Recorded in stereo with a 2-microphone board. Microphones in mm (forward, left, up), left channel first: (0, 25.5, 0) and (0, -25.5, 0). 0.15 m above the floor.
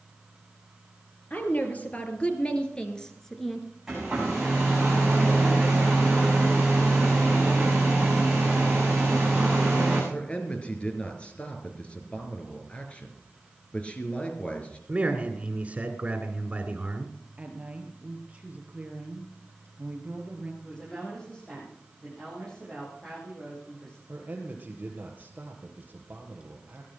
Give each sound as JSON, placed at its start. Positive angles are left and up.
{"t": 1.3, "sound": "a woman speaking", "side_deg": 35, "distance_m": 3.0}
{"t": 3.9, "sound": "a hair dryer", "side_deg": -10, "distance_m": 9.0}
{"t": 10.1, "sound": "a man speaking", "side_deg": 25, "distance_m": 3.0}
{"t": 14.9, "sound": "a man speaking", "side_deg": -25, "distance_m": 1.7}
{"t": 17.4, "sound": "a woman speaking", "side_deg": -25, "distance_m": 3.5}
{"t": 20.6, "sound": "a woman speaking", "side_deg": 15, "distance_m": 6.5}
{"t": 24.1, "sound": "a man speaking", "side_deg": -35, "distance_m": 4.0}